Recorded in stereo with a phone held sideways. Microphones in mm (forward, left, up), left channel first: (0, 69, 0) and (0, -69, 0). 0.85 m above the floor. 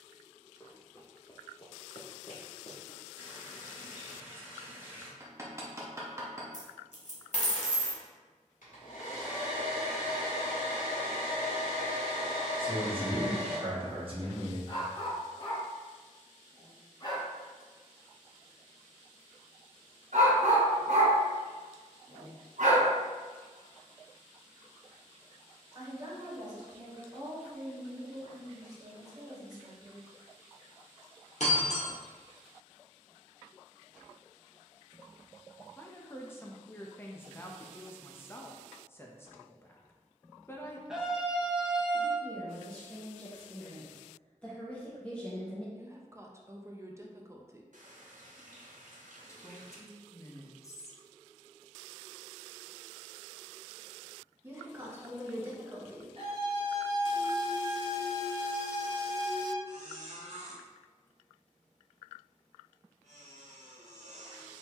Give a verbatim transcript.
About the deals myself, said the Stickleback. But I... Here is a strange experience. The horrific vision in the mid... You have got over your difficulty. Twenty minutes. You have got over your difficulty.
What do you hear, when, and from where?
0.6 s running footsteps: 10° left (ahead or behind), 0.9 m; by 3.0 s 50° left (ahead or behind), 1.6 m
3.2 s a running tap: 15° right (ahead or behind), 1.2 m
5.2 s hammering: 20° right (ahead or behind), 0.8 m
6.5 s a dropped coin: 65° left (ahead or behind), 1.2 m
8.6 s a hair dryer: 85° left, 1.8 m
12.6 s a man speaking: 40° right (ahead or behind), 1.3 m
14.7 s a dog barking: 35° left (ahead or behind), 1.5 m
20.1 s a dog barking: 70° right (ahead or behind), 1.6 m
25.8 s a woman speaking: 30° right (ahead or behind), 1.6 m
31.4 s breaking glass: 60° left (ahead or behind), 1.7 m
35.8 s a woman speaking: 15° left (ahead or behind), 0.6 m
40.9 s a scream: 5° right (ahead or behind), 0.5 m
42.2 s a woman speaking: 10° left (ahead or behind), 1.2 m
45.8 s a woman speaking: 20° right (ahead or behind), 0.5 m
47.7 s a running tap: 75° right (ahead or behind), 0.8 m
49.3 s a woman speaking: 20° left (ahead or behind), 0.8 m
54.4 s a woman speaking: 20° right (ahead or behind), 1.1 m
56.2 s a scream: 45° right (ahead or behind), 1.2 m
59.7 s a squeak: 60° right (ahead or behind), 1.0 m